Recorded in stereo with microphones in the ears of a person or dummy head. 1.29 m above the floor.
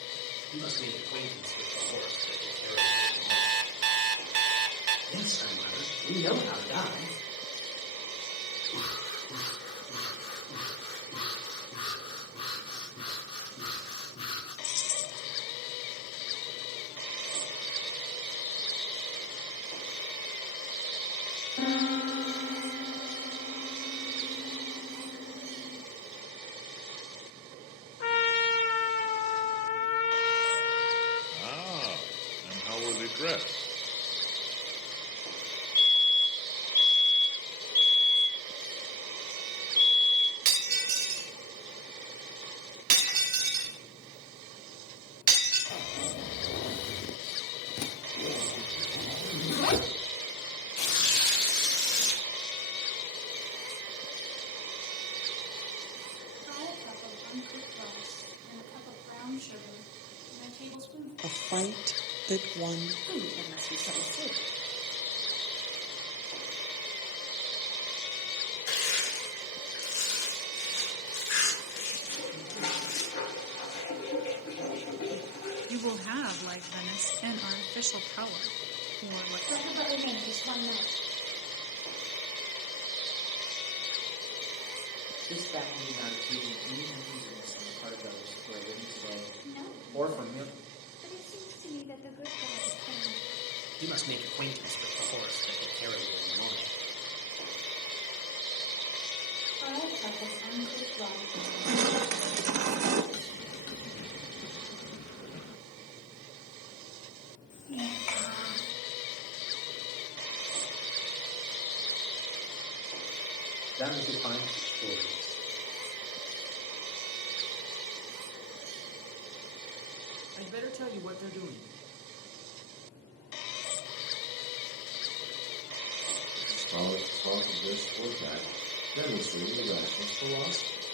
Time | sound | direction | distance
0.5 | a man speaking | 60° left (ahead or behind) | 8.5 m
2.8 | an alarm clock | 50° right (ahead or behind) | 0.7 m
5.1 | a man speaking | 45° left (ahead or behind) | 5 m
8.7 | breathing | 30° left (ahead or behind) | 1.9 m
14.6 | keys jangling | 65° left (ahead or behind) | 1.0 m
21.6 | a piano | 45° left (ahead or behind) | 5.5 m
28.0 | a trumpet | 20° left (ahead or behind) | 0.7 m
31.3 | a man speaking | centre (ahead or behind) | 1.0 m
35.8 | a fire alarm | 15° right (ahead or behind) | 2.5 m
40.5 | breaking glass | 50° right (ahead or behind) | 3 m
45.7 | a zipper | 40° left (ahead or behind) | 1.1 m
50.8 | tearing paper | 65° left (ahead or behind) | 8 m
56.5 | a woman speaking | 55° right (ahead or behind) | 2.5 m
61.2 | a woman speaking | 30° right (ahead or behind) | 0.5 m
63.0 | a woman speaking | 5° right (ahead or behind) | 1.6 m
68.7 | crushing | 80° left | 6 m
72.1 | dishes clattering | 55° left (ahead or behind) | 5.5 m
75.7 | a woman speaking | 65° right (ahead or behind) | 0.6 m
79.5 | a woman speaking | 50° right (ahead or behind) | 2 m
85.3 | a man speaking | 25° right (ahead or behind) | 2 m
89.4 | a woman speaking | 15° left (ahead or behind) | 1.5 m
93.8 | a man speaking | 55° right (ahead or behind) | 1.2 m
99.6 | a woman speaking | 35° left (ahead or behind) | 4.5 m
101.3 | crushing | 40° right (ahead or behind) | 0.6 m
103.1 | a bell | 45° left (ahead or behind) | 0.7 m
107.5 | a child speaking | 45° left (ahead or behind) | 3 m
113.8 | a man speaking | 10° left (ahead or behind) | 2 m
120.4 | a man speaking | 80° right | 1.0 m
126.4 | a man speaking | 60° right (ahead or behind) | 1.4 m